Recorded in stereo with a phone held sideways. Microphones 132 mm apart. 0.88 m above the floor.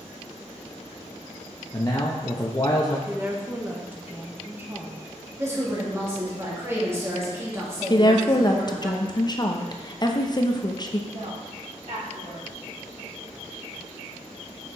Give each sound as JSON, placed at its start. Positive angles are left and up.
{"t": 1.7, "sound": "a man speaking", "side_deg": 30, "distance_m": 0.6}
{"t": 3.1, "sound": "a woman speaking", "side_deg": -15, "distance_m": 0.9}
{"t": 5.4, "sound": "a woman speaking", "side_deg": -20, "distance_m": 1.8}
{"t": 7.9, "sound": "a woman speaking", "side_deg": 30, "distance_m": 0.6}
{"t": 11.1, "sound": "a woman speaking", "side_deg": -60, "distance_m": 2.5}